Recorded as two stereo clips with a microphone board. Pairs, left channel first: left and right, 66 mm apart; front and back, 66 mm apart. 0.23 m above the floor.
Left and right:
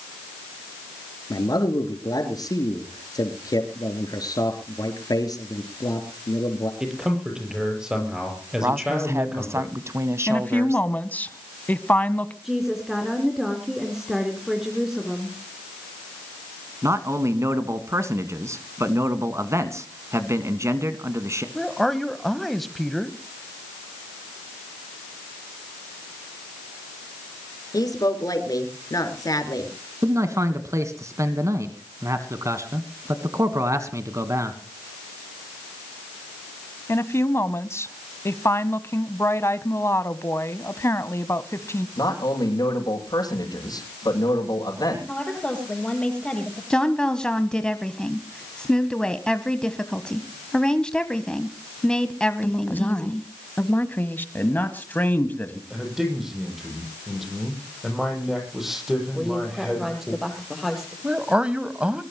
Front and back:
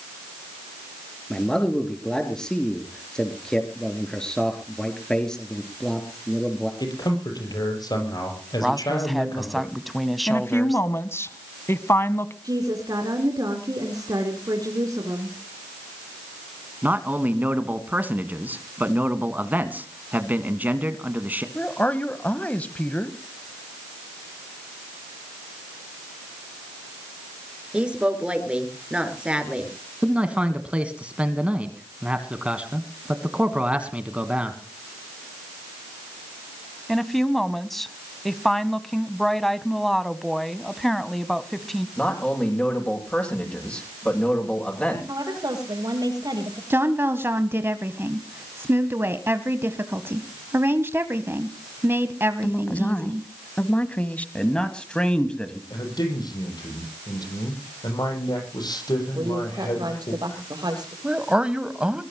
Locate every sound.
1.3 s a man speaking: 80° left, 3 m
6.8 s a man speaking: 10° right, 5.5 m
8.6 s a woman speaking: 90° right, 1.2 m
10.3 s a woman speaking: 35° left, 1.3 m
12.4 s a woman speaking: 175° right, 3 m
16.8 s a man speaking: 120° right, 1.9 m
21.6 s a man speaking: 5° left, 1.2 m
27.7 s a woman speaking: 105° left, 4 m
30.0 s a man speaking: 110° right, 1.7 m
36.9 s a woman speaking: 85° left, 1.2 m
42.0 s a man speaking: 70° left, 7.5 m
45.1 s a woman speaking: 165° left, 6 m
46.7 s a woman speaking: 160° left, 1.2 m
52.4 s a woman speaking: 55° left, 1.6 m
54.4 s a man speaking: 65° left, 1.5 m
55.7 s a man speaking: 5° right, 7.5 m
59.1 s a woman speaking: 175° right, 6.5 m
61.0 s a man speaking: 130° right, 1.3 m